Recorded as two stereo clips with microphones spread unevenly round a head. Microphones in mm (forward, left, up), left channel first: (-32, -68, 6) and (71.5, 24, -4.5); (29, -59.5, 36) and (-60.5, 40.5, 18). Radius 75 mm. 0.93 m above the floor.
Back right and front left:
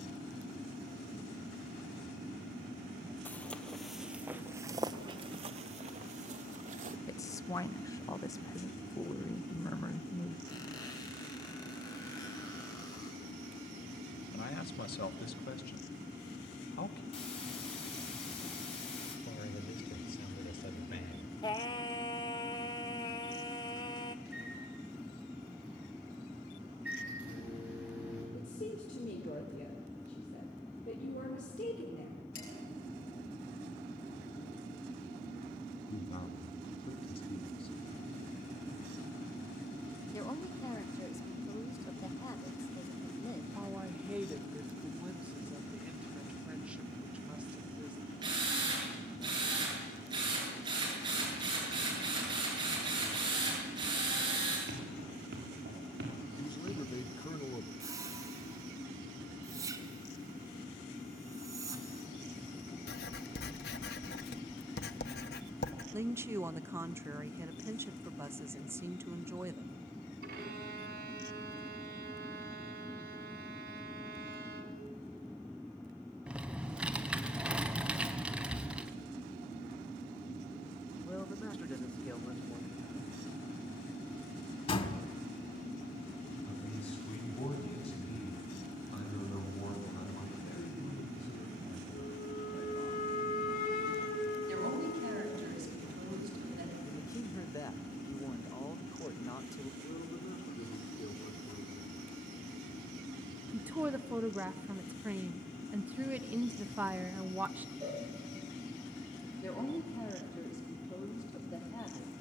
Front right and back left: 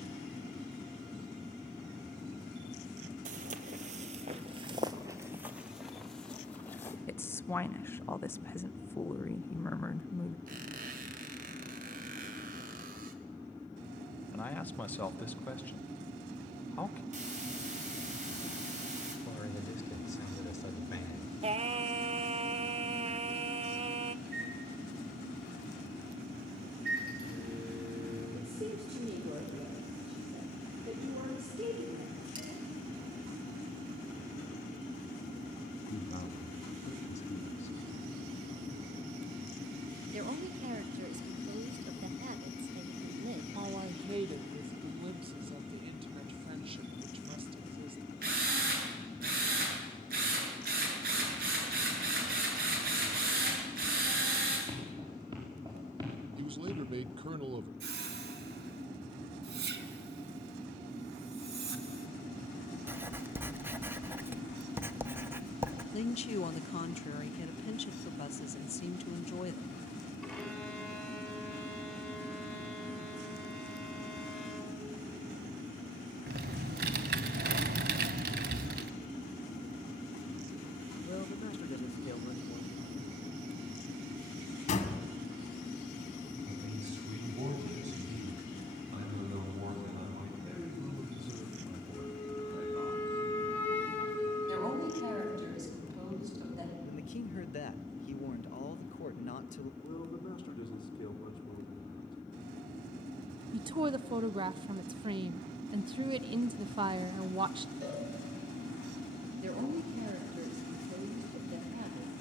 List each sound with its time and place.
3.2 s footsteps: 150° left, 1.3 m; by 7.0 s 20° left, 1.6 m
7.1 s a woman speaking: 110° right, 0.6 m
10.5 s a squeak: 155° left, 1.8 m
14.3 s a man speaking: 125° right, 1.0 m
17.1 s a hiss: 165° left, 5 m
19.2 s a man speaking: 115° right, 3 m
21.4 s singing: 160° left, 0.7 m
24.2 s a microwave: 125° left, 7 m
28.3 s a woman speaking: 175° left, 3 m
32.4 s dishes clattering: 170° right, 7.5 m
35.9 s a man speaking: 90° right, 1.9 m
40.1 s a woman speaking: 150° left, 1.0 m
43.5 s a woman speaking: 120° left, 1.1 m
48.2 s a drill: 105° left, 8 m
54.7 s footsteps: 70° left, 8.5 m; by 57.2 s 65° left, 10.5 m
56.4 s a man speaking: 160° left, 0.7 m
57.8 s a whoosh: 110° left, 1.5 m
62.9 s writing: 155° right, 1.0 m
65.9 s a woman speaking: 20° right, 0.6 m
70.2 s a violin: 40° left, 4 m
76.3 s typing on a keyboard: 130° left, 1.1 m
81.0 s a man speaking: 55° right, 0.9 m
84.7 s a door slam: 90° right, 1.7 m
86.5 s a man speaking: 165° left, 7 m
90.4 s a man speaking: 165° right, 4 m
91.9 s a flute: 125° right, 3.5 m
94.5 s a woman speaking: 65° left, 6.5 m
96.8 s a man speaking: 70° right, 0.7 m
99.8 s a man speaking: 105° right, 1.8 m
103.5 s a woman speaking: 115° left, 0.5 m
107.8 s a cowbell: 115° left, 7 m
109.4 s a woman speaking: 150° left, 2.0 m